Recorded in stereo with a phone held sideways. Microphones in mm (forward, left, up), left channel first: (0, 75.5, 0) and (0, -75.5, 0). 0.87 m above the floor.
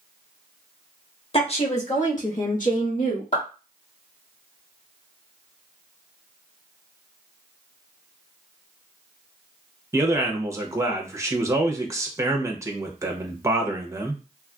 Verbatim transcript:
That she was going to him, Jane knew. The other animals are glad, for she was always experimenting with them and bothering them.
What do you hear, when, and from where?
1.3 s a woman speaking: 40° left (ahead or behind), 0.9 m; by 3.2 s 65° left (ahead or behind), 1.8 m
3.3 s a clap: 60° left (ahead or behind), 1.8 m
9.9 s a man speaking: 20° right (ahead or behind), 0.8 m